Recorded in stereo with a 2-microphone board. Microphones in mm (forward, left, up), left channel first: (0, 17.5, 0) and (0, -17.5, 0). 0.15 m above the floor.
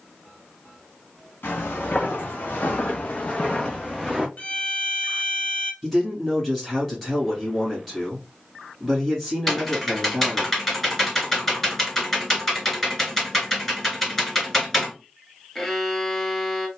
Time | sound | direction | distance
1.4 | footsteps | 75° left (ahead or behind) | 1.6 m
4.4 | a violin | 45° left (ahead or behind) | 0.8 m
5.8 | a man speaking | 10° left (ahead or behind) | 1.9 m
9.5 | typing on a keyboard | 5° left (ahead or behind) | 2.5 m
15.6 | a violin | 10° left (ahead or behind) | 0.7 m